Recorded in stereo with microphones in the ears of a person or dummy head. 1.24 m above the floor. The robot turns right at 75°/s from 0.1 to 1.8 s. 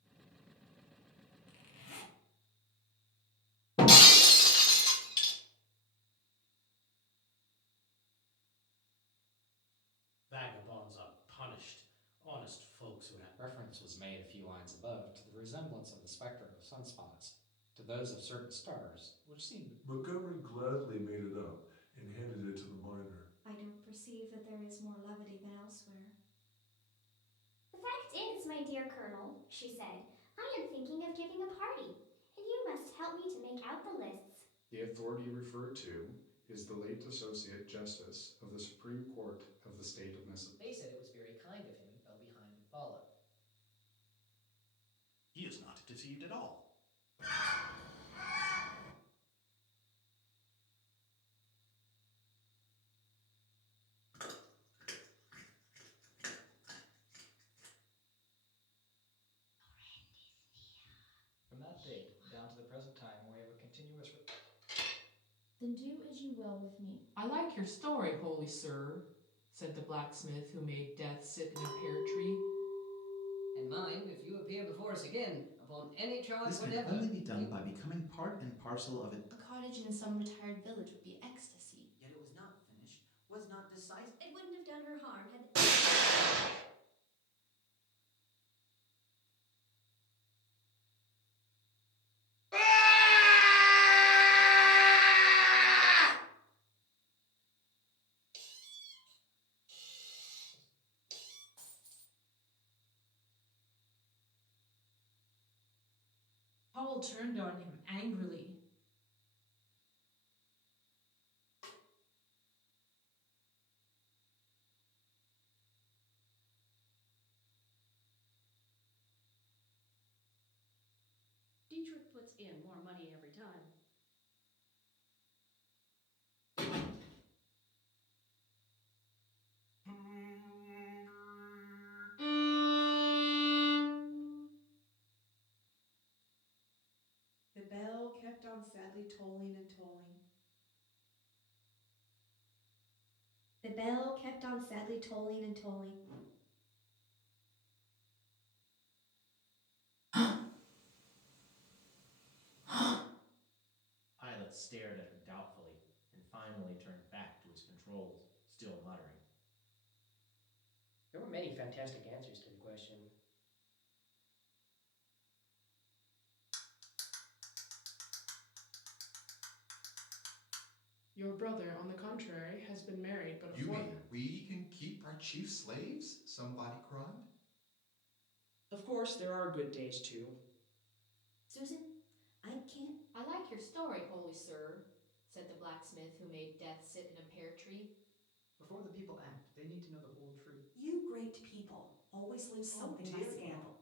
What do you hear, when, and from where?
1.5 s a zipper: 75° left (ahead or behind), 0.7 m; by 2.1 s 65° left (ahead or behind), 0.7 m
3.8 s breaking glass: 25° left (ahead or behind), 0.8 m
10.3 s a man speaking: 60° left (ahead or behind), 1.1 m
13.4 s a man speaking: 25° right (ahead or behind), 0.7 m
19.8 s a man speaking: 70° left (ahead or behind), 1.2 m
23.4 s a woman speaking: 20° right (ahead or behind), 0.5 m
27.7 s a woman speaking: 15° left (ahead or behind), 0.9 m
34.7 s a man speaking: 45° left (ahead or behind), 1.0 m
40.6 s a man speaking: centre (ahead or behind), 1.3 m
45.4 s a man speaking: 50° left (ahead or behind), 0.5 m
47.2 s a bird: 40° left (ahead or behind), 0.7 m
54.1 s chewing: 10° left (ahead or behind), 1.2 m
59.6 s whispering: 70° left (ahead or behind), 0.9 m
61.5 s a man speaking: 5° right (ahead or behind), 1.3 m
64.3 s a dropped coin: 10° left (ahead or behind), 1.6 m
65.6 s a woman speaking: 70° left (ahead or behind), 1.4 m
67.2 s a woman speaking: 5° right (ahead or behind), 1.3 m
71.6 s a clink: 85° right, 0.5 m
73.5 s a man speaking: 70° right (ahead or behind), 1.3 m
76.5 s a man speaking: 20° left (ahead or behind), 0.6 m
79.3 s a woman speaking: 70° right (ahead or behind), 1.1 m
82.0 s a man speaking: 65° left (ahead or behind), 0.9 m
84.2 s a woman speaking: 65° right (ahead or behind), 0.9 m
85.5 s an explosion: 75° right (ahead or behind), 0.7 m
92.5 s a scream: 5° left (ahead or behind), 0.8 m
98.3 s a squeak: 40° right (ahead or behind), 0.8 m
101.6 s a dropped coin: 5° right (ahead or behind), 0.7 m
106.7 s a woman speaking: centre (ahead or behind), 1.1 m
111.6 s a snare drum: 75° left (ahead or behind), 0.8 m
121.7 s a woman speaking: 5° right (ahead or behind), 0.5 m
126.6 s a thud: 15° left (ahead or behind), 0.8 m
129.8 s singing: 5° left (ahead or behind), 1.4 m
132.2 s a violin: 65° left (ahead or behind), 1.5 m
137.6 s a woman speaking: 50° left (ahead or behind), 1.0 m
143.6 s a woman speaking: 10° left (ahead or behind), 1.1 m
146.0 s a whoosh: 70° right (ahead or behind), 0.8 m
150.1 s a gasp: 80° right, 1.1 m
154.2 s a man speaking: 5° left (ahead or behind), 1.3 m
161.1 s a man speaking: 55° left (ahead or behind), 0.8 m
166.5 s cutlery clinking: 30° left (ahead or behind), 0.7 m
171.2 s a woman speaking: 45° left (ahead or behind), 0.6 m
173.5 s a man speaking: 90° left, 1.2 m
178.7 s a woman speaking: 35° right (ahead or behind), 0.7 m
181.5 s a woman speaking: 35° left (ahead or behind), 0.8 m
183.1 s a woman speaking: 25° right (ahead or behind), 0.9 m
188.6 s a man speaking: 50° right (ahead or behind), 0.8 m
190.8 s a woman speaking: 60° left (ahead or behind), 0.8 m
192.7 s a man speaking: 70° left (ahead or behind), 0.8 m